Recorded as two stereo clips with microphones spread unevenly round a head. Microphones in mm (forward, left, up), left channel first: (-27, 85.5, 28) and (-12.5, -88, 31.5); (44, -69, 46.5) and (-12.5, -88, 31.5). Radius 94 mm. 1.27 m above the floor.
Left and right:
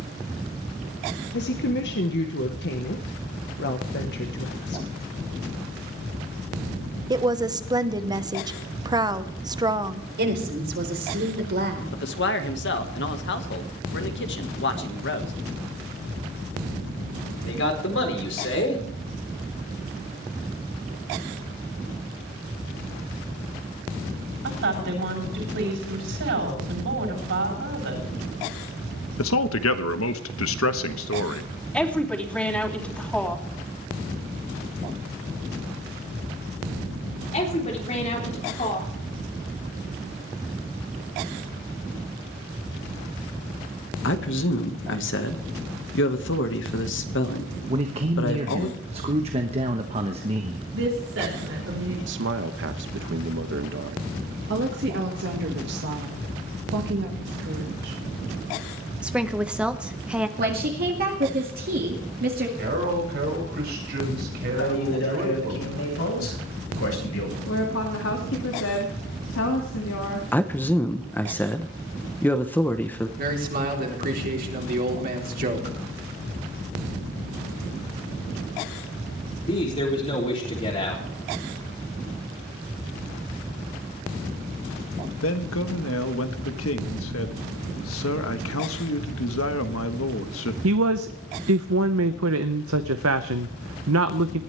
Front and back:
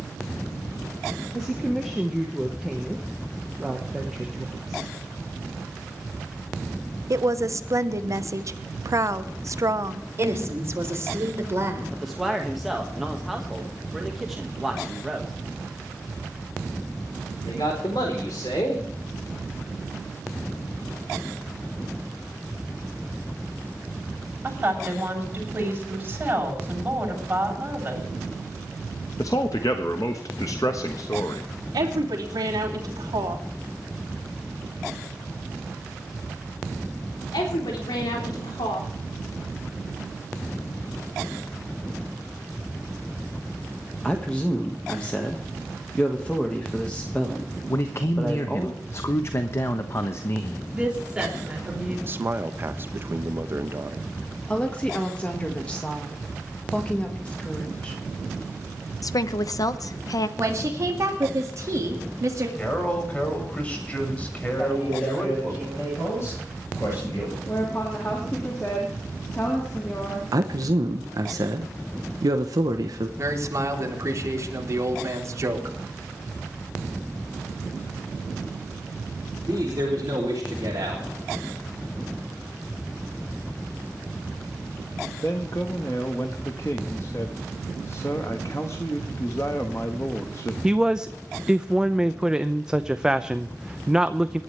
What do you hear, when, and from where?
1.3 s a woman speaking: 115° left, 1.2 m
7.1 s a woman speaking: 155° right, 1.1 m
10.2 s a woman speaking: 115° right, 4 m
11.9 s a man speaking: 110° left, 1.6 m
17.4 s a man speaking: 70° left, 3.5 m
24.4 s a woman speaking: 105° right, 8 m
29.2 s a man speaking: 85° left, 1.0 m
31.7 s a woman speaking: straight behind, 3 m
37.3 s a woman speaking: 40° left, 3.5 m
44.0 s a man speaking: 100° left, 1.6 m
47.7 s a man speaking: 25° right, 1.1 m
50.7 s a woman speaking: 90° right, 4 m
52.1 s a man speaking: 105° right, 1.0 m
54.5 s a woman speaking: 55° right, 1.7 m
59.0 s a woman speaking: straight ahead, 0.9 m
60.4 s a woman speaking: 125° right, 2 m
62.6 s a man speaking: 45° right, 6.5 m
64.6 s a man speaking: 90° left, 9.5 m
67.5 s a woman speaking: 90° left, 2 m
70.3 s a man speaking: 175° left, 0.8 m
73.2 s a man speaking: 125° right, 3.5 m
79.4 s a man speaking: 150° left, 3 m
85.2 s a man speaking: 90° left, 1.3 m
90.6 s a man speaking: 80° right, 0.6 m